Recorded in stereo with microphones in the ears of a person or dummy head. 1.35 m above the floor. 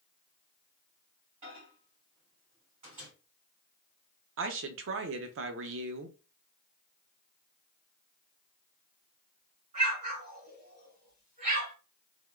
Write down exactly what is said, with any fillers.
I should try it if I were you.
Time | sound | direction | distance
1.4 | a microwave | 45° right (ahead or behind) | 2 m
4.4 | a woman speaking | 60° right (ahead or behind) | 0.5 m
9.7 | an explosion | 40° right (ahead or behind) | 2 m